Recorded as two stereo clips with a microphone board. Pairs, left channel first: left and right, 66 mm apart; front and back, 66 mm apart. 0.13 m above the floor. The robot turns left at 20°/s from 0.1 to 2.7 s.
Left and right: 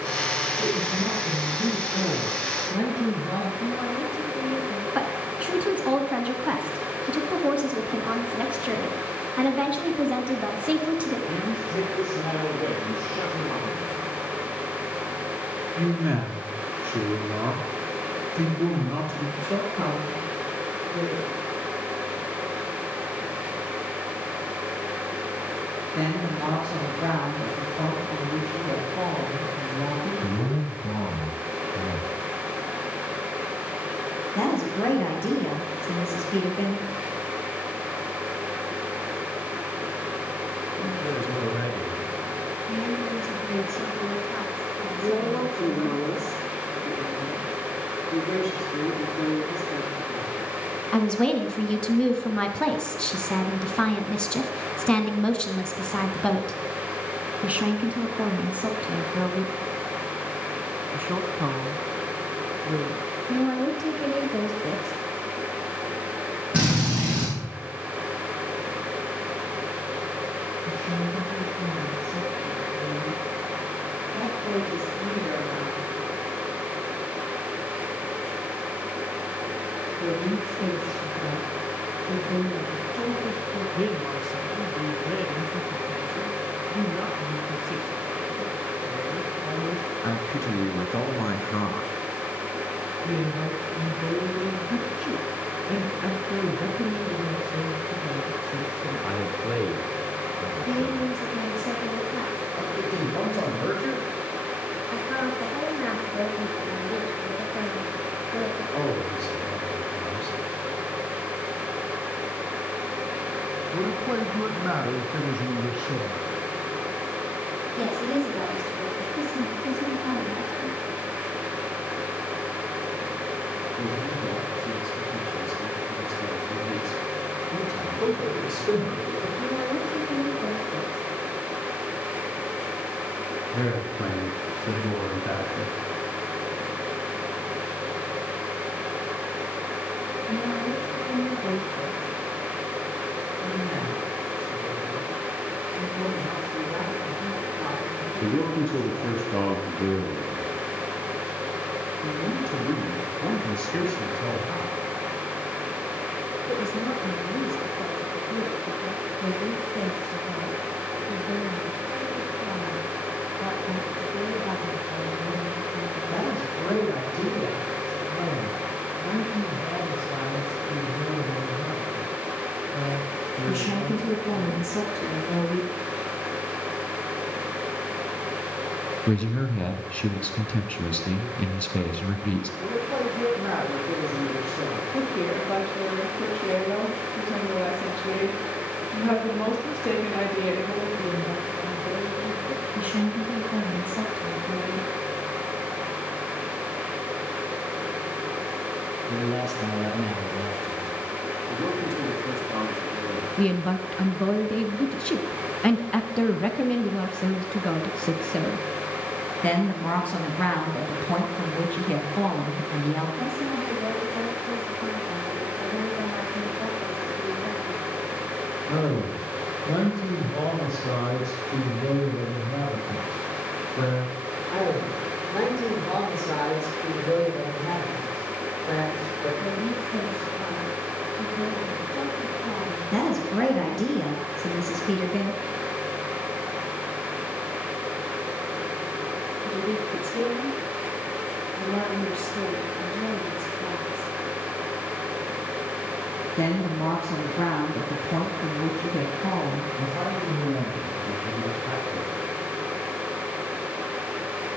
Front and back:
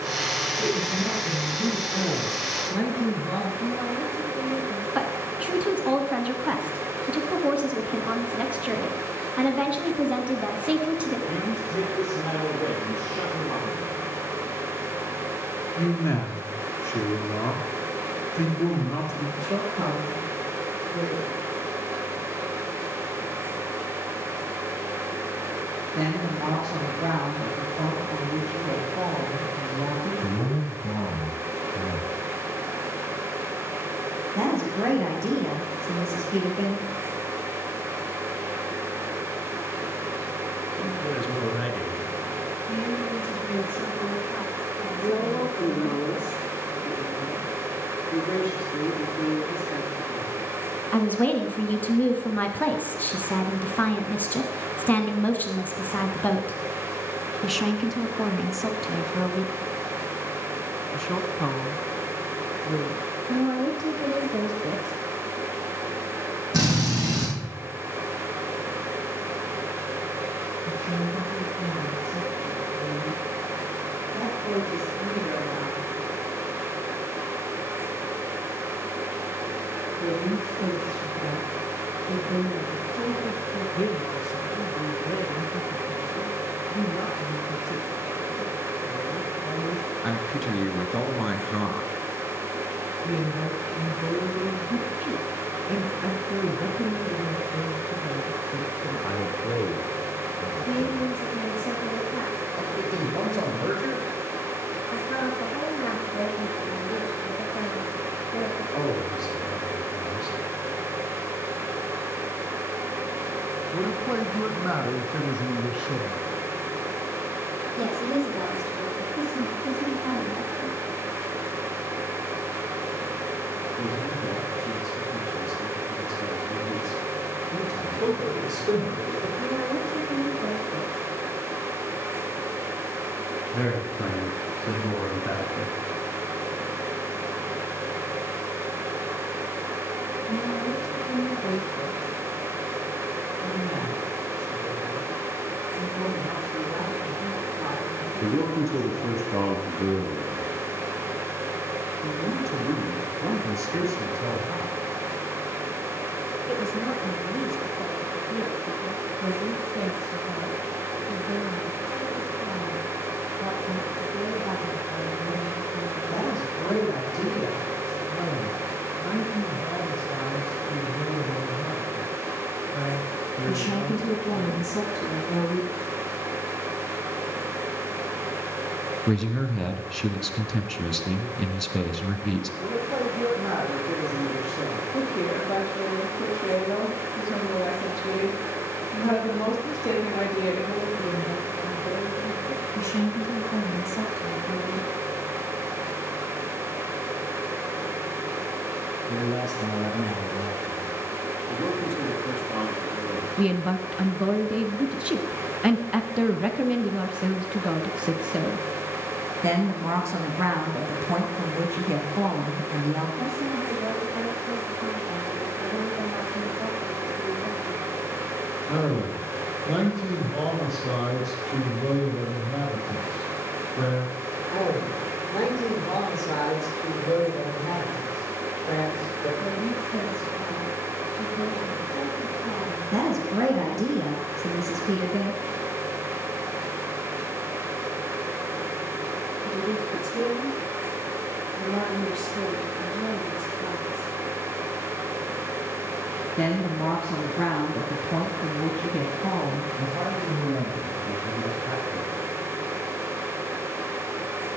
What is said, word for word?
But true to its old friend's request, he took the horses with him on his next journey, and eventually presented them safely to the king. Men, she remarked, they will not eat chocolate. Then the marks on the ground of the cloak on which he had fallen and walking. That is a great idea, said Missus Peterkin. There's more idea. Maybe we should bring something else. You're welcome, Lois. He graciously inclined his head. I was waiting for you to move from my place, she said in defiant mischief, standing motionless beside the boat. He shrank into a corner and sulked her for a week. A short poem. Wait. No, I won't take any of those bits. That gorgeous leader now. The weak face she felt, the thing that the total for him or something, the red interpretation, do not be consistent. I pity you with all my heart. He invoked invariably good cheer, and after recommending us to the I have played. He means to play several tasks of fifteen points on virtue? I found the whole map of open and lives with a frown. Oh, he said after a pause. Would a play do it matter if it is English shore? Yes, it is about Mister Wilkins. Listen, listen to how he has been. With Hamlet, she expected Chelsea to expect his full-time photo spinner. No, I won't take any of those books. Very plain, said Laura emphatically. No, I won't take any of those books. Men, she remarked, it will not irrationally crowd. They work until the first dog dare them. You learn to read, one can scarcely tell how. It was not in the least the fault of the theater people. Her weak face, she thought, had been on the point of falling, but that today buttoned by a warm collar. That is a great idea, said Eleanor. Nineteen homicides prevented over heaven. Frank, he shrank into a corner and sulked to her for a week. Raising her head, she looks contemptuously in his face and repeats, "Would a play do it matter if it is English song?" Look here, butler, Portiello, Lieutenant O S M T, you have the most mistaken idea. He invoked invariably good. He shrank into a corner and sulked to her for a week. Little less than eleven hours after. We worked until the first dog dare. We embarked on board a good ship, and after recommending ourselves to God, set sail. Then the marks on the ground at the point from which he had fallen, and yelled, Chelsea and I had to go to the first place to contact you, as only some marksmen or places could be found. Eleanor, nineteen homicides to the million of inhabitants. France. Eleanor, nineteen homicides to the million of inhabitants. France. Her weak face fell. She'd been on the point of falling. That is a great idea, said Missus Peterkin. But you think you could scare him? The Martin were scared and genuine surprise. Then the marks on the ground at the point from which he had fallen. I find in the end that he has captured.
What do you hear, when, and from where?
0.6 s a woman speaking: 95° right, 8 m; by 1.8 s 120° right, 8 m
1.9 s a man speaking: 85° left, 2.5 m; by 3.5 s 70° left, 2.5 m
3.6 s a woman speaking: 80° left, 2.5 m
5.0 s a woman speaking: 130° right, 1.5 m
11.3 s a man speaking: 70° left, 4 m
15.8 s a man speaking: 35° right, 1.8 m
19.4 s a woman speaking: 160° right, 5.5 m
25.9 s a woman speaking: 160° right, 6 m
30.2 s a man speaking: 70° left, 8 m
34.4 s a woman speaking: 140° left, 4 m
40.8 s a man speaking: 90° left, 2 m
42.7 s a woman speaking: 25° left, 1.7 m
45.0 s a woman speaking: 60° left, 8.5 m
50.9 s a woman speaking: 25° left, 1.2 m
57.4 s a woman speaking: 90° right, 1.2 m
60.9 s a woman speaking: 70° right, 1.3 m
63.3 s a woman speaking: straight behind, 2.5 m
66.5 s a drill: 160° right, 7 m
70.7 s a woman speaking: 125° right, 4.5 m
74.1 s a man speaking: 155° right, 9 m
80.0 s a woman speaking: straight behind, 2.5 m
83.8 s a man speaking: 5° right, 1.7 m
90.0 s a man speaking: 90° left, 1.5 m
93.0 s a woman speaking: 150° right, 1.4 m
99.0 s a man speaking: 5° left, 1.4 m
100.7 s a woman speaking: 65° left, 4.5 m
102.6 s a man speaking: 150° left, 5.5 m
104.9 s a woman speaking: 15° left, 2.5 m
108.7 s a man speaking: 25° left, 4.5 m
113.7 s a man speaking: 125° right, 1.1 m
117.8 s a woman speaking: 175° left, 5 m
119.2 s a woman speaking: 140° right, 5.5 m
123.8 s a man speaking: 50° left, 6.5 m
128.0 s a man speaking: 165° right, 9 m
129.4 s a woman speaking: 165° right, 5.5 m
133.5 s a man speaking: 65° left, 2.5 m
140.3 s a woman speaking: 35° left, 3.5 m
143.4 s a man speaking: 155° right, 9.5 m
148.2 s a man speaking: 160° left, 1.8 m
152.0 s a man speaking: 160° left, 2.5 m
156.5 s a woman speaking: 85° left, 2 m
159.2 s a woman speaking: 165° left, 5.5 m
166.1 s a woman speaking: 25° left, 6 m
168.1 s a man speaking: 65° left, 1.9 m
173.5 s a woman speaking: 40° left, 6 m
179.1 s a man speaking: 70° left, 1.1 m
182.6 s a man speaking: 155° right, 9.5 m
184.9 s a woman speaking: 30° left, 4.5 m
191.0 s a woman speaking: 40° left, 4 m
192.8 s a woman speaking: 30° right, 2.5 m
199.1 s a man speaking: 175° left, 3 m
201.5 s a man speaking: 125° right, 3 m
203.4 s a woman speaking: 135° left, 1.1 m
209.4 s a woman speaking: 150° left, 1.9 m
213.2 s a woman speaking: 145° right, 8.5 m
218.7 s a man speaking: 95° left, 4 m
224.5 s a man speaking: 30° left, 7.5 m
229.4 s a woman speaking: 25° left, 7 m
232.9 s a woman speaking: 175° left, 2 m
239.4 s a woman speaking: 160° left, 4 m
246.4 s a woman speaking: 65° left, 1.5 m
249.8 s a woman speaking: 170° right, 6.5 m